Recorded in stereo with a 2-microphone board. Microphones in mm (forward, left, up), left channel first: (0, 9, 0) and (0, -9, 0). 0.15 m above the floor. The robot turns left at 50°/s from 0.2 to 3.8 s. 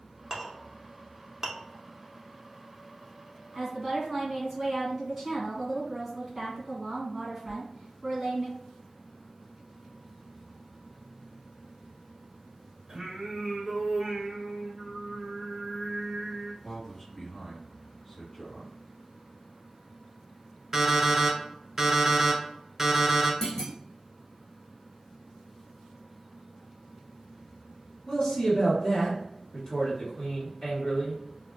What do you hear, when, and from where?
0.3 s a clink: 25° right (ahead or behind), 0.7 m
3.5 s a woman speaking: 15° right (ahead or behind), 1.6 m; by 8.5 s 10° right (ahead or behind), 1.6 m
7.5 s a whoosh: 40° left (ahead or behind), 1.9 m
12.9 s singing: 25° right (ahead or behind), 0.8 m
16.6 s a man speaking: 15° left (ahead or behind), 1.9 m
20.7 s an alarm clock: 30° right (ahead or behind), 0.9 m
23.4 s a clunk: 30° left (ahead or behind), 1.1 m
28.1 s a man speaking: 30° left (ahead or behind), 1.5 m